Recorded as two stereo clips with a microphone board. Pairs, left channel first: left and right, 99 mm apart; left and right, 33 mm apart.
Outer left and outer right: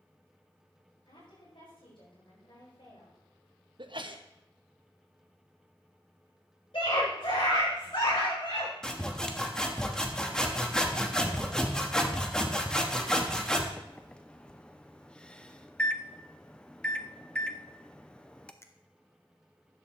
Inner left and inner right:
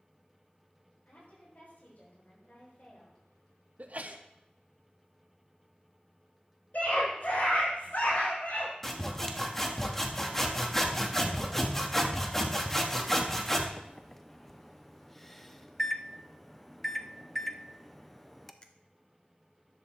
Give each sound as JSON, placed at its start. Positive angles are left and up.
{"t": 1.1, "sound": "a woman speaking", "side_deg": 70, "distance_m": 6.5}
{"t": 3.8, "sound": "a sneeze", "side_deg": -55, "distance_m": 1.0}
{"t": 6.7, "sound": "a scream", "side_deg": 70, "distance_m": 6.5}
{"t": 8.8, "sound": "sawing", "side_deg": 10, "distance_m": 1.1}
{"t": 13.8, "sound": "a microwave", "side_deg": 10, "distance_m": 0.5}
{"t": 18.6, "sound": "a finger snap", "side_deg": 30, "distance_m": 0.8}